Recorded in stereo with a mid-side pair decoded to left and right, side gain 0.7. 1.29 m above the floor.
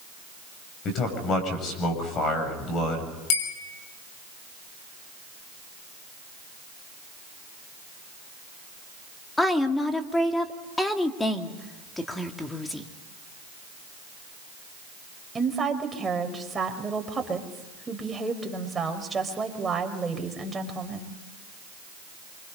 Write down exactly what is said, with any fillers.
They talked much of smoke, fire, and blood. I am not afraid of anything, declared the Woozy. Inside the carriage sat little puppets who behaved themselves just like live ladies and gentlemen.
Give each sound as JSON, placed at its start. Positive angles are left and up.
{"t": 0.8, "sound": "a man speaking", "azimuth_deg": 40, "distance_m": 7.5}
{"t": 3.3, "sound": "a bell", "azimuth_deg": 70, "distance_m": 6.0}
{"t": 9.4, "sound": "a woman speaking", "azimuth_deg": 10, "distance_m": 2.5}
{"t": 15.3, "sound": "a woman speaking", "azimuth_deg": -20, "distance_m": 5.0}